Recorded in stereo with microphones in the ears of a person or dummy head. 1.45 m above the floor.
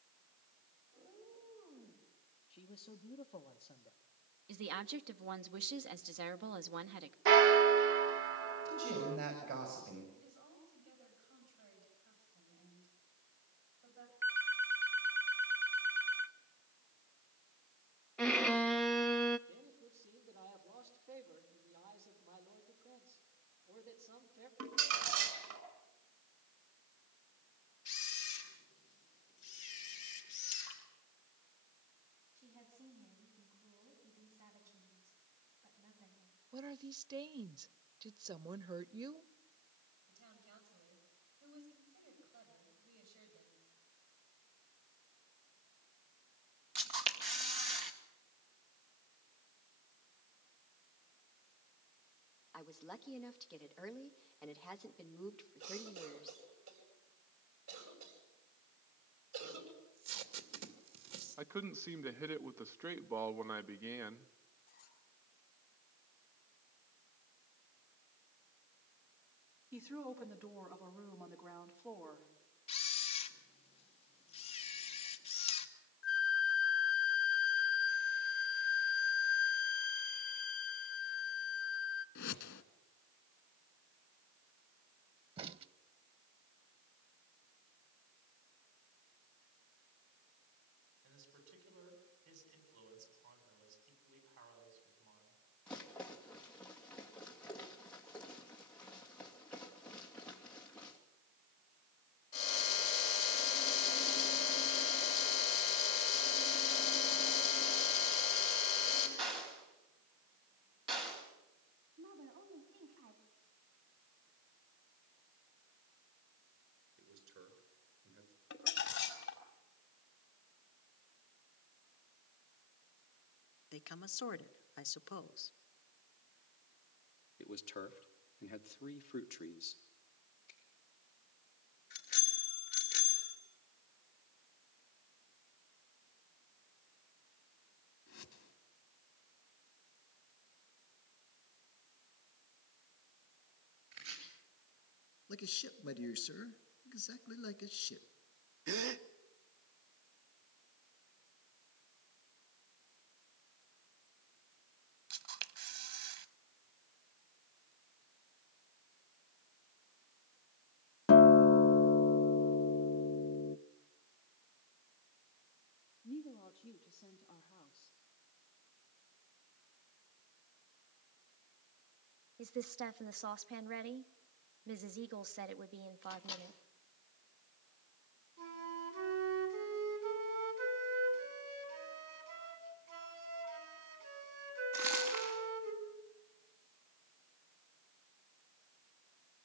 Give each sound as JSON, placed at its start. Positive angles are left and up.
{"t": 0.9, "sound": "a cat meowing", "side_deg": -35, "distance_m": 8.5}
{"t": 2.5, "sound": "a man speaking", "side_deg": 35, "distance_m": 1.0}
{"t": 4.5, "sound": "a woman speaking", "side_deg": -60, "distance_m": 0.9}
{"t": 7.2, "sound": "a bell", "side_deg": -70, "distance_m": 1.4}
{"t": 8.7, "sound": "a man speaking", "side_deg": -90, "distance_m": 6.0}
{"t": 10.1, "sound": "a woman speaking", "side_deg": -90, "distance_m": 9.5}
{"t": 14.2, "sound": "a phone ringing", "side_deg": -10, "distance_m": 0.9}
{"t": 18.2, "sound": "a violin", "side_deg": 5, "distance_m": 0.7}
{"t": 19.5, "sound": "a man speaking", "side_deg": -50, "distance_m": 4.0}
{"t": 24.6, "sound": "crumpling", "side_deg": -80, "distance_m": 6.0}
{"t": 27.9, "sound": "a camera shutter", "side_deg": 25, "distance_m": 5.5}
{"t": 30.7, "sound": "dripping", "side_deg": 25, "distance_m": 5.0}
{"t": 32.4, "sound": "a woman speaking", "side_deg": -45, "distance_m": 9.5}
{"t": 36.5, "sound": "a woman speaking", "side_deg": -25, "distance_m": 0.6}
{"t": 40.1, "sound": "a woman speaking", "side_deg": -90, "distance_m": 9.0}
{"t": 46.8, "sound": "a camera shutter", "side_deg": -35, "distance_m": 2.0}
{"t": 52.5, "sound": "a woman speaking", "side_deg": 5, "distance_m": 1.4}
{"t": 55.6, "sound": "a cough", "side_deg": -75, "distance_m": 9.5}
{"t": 59.8, "sound": "tape being pulled", "side_deg": -85, "distance_m": 2.5}
{"t": 61.4, "sound": "a man speaking", "side_deg": -10, "distance_m": 0.6}
{"t": 64.7, "sound": "a squeak", "side_deg": 45, "distance_m": 4.0}
{"t": 69.7, "sound": "a woman speaking", "side_deg": -5, "distance_m": 3.0}
{"t": 72.7, "sound": "a camera shutter", "side_deg": 30, "distance_m": 1.5}
{"t": 76.0, "sound": "a flute", "side_deg": 50, "distance_m": 0.6}
{"t": 82.2, "sound": "a whoosh", "side_deg": 75, "distance_m": 1.6}
{"t": 85.4, "sound": "a crack", "side_deg": -30, "distance_m": 0.7}
{"t": 91.0, "sound": "a man speaking", "side_deg": -80, "distance_m": 8.5}
{"t": 95.7, "sound": "a rattle", "side_deg": 5, "distance_m": 2.5}
{"t": 102.3, "sound": "a drill", "side_deg": 20, "distance_m": 7.0}
{"t": 109.2, "sound": "a gunshot", "side_deg": -25, "distance_m": 6.0}
{"t": 112.0, "sound": "a woman speaking", "side_deg": -80, "distance_m": 4.0}
{"t": 117.0, "sound": "a man speaking", "side_deg": -80, "distance_m": 7.0}
{"t": 118.5, "sound": "crumpling", "side_deg": 60, "distance_m": 5.0}
{"t": 123.7, "sound": "a woman speaking", "side_deg": 75, "distance_m": 0.7}
{"t": 127.4, "sound": "a man speaking", "side_deg": 45, "distance_m": 1.3}
{"t": 130.5, "sound": "a finger snap", "side_deg": 30, "distance_m": 5.0}
{"t": 131.9, "sound": "a bicycle bell", "side_deg": 45, "distance_m": 5.0}
{"t": 138.1, "sound": "a whoosh", "side_deg": 75, "distance_m": 2.5}
{"t": 143.9, "sound": "chopping", "side_deg": -70, "distance_m": 9.5}
{"t": 145.3, "sound": "a man speaking", "side_deg": 85, "distance_m": 1.6}
{"t": 148.7, "sound": "a gasp", "side_deg": -80, "distance_m": 0.9}
{"t": 155.1, "sound": "a camera shutter", "side_deg": -55, "distance_m": 1.2}
{"t": 161.1, "sound": "a guitar", "side_deg": 65, "distance_m": 0.6}
{"t": 166.0, "sound": "a woman speaking", "side_deg": 35, "distance_m": 1.3}
{"t": 172.4, "sound": "a woman speaking", "side_deg": -55, "distance_m": 0.7}
{"t": 176.0, "sound": "a microwave", "side_deg": 15, "distance_m": 2.5}
{"t": 178.4, "sound": "a flute", "side_deg": -80, "distance_m": 7.0}
{"t": 184.7, "sound": "crumpling", "side_deg": -45, "distance_m": 7.5}